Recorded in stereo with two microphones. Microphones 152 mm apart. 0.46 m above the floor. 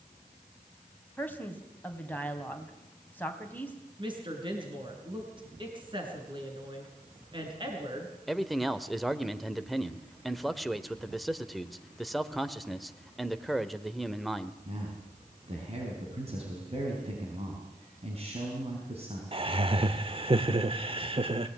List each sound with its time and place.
1.2 s a man speaking: 10° left (ahead or behind), 3 m
4.0 s a woman speaking: 30° right (ahead or behind), 6 m
8.3 s a man speaking: centre (ahead or behind), 1.3 m
14.7 s a man speaking: 40° right (ahead or behind), 5 m
19.3 s laughter: 35° right (ahead or behind), 1.0 m